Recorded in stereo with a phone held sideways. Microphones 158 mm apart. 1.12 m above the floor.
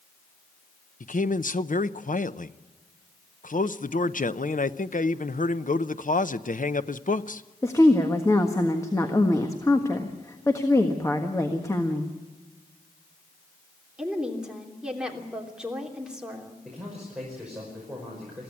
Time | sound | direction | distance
1.0 | a man speaking | 60° left (ahead or behind) | 0.7 m
7.6 | a woman speaking | 20° left (ahead or behind) | 1.5 m
14.0 | a woman speaking | 5° right (ahead or behind) | 3 m
16.6 | a man speaking | 5° right (ahead or behind) | 5.5 m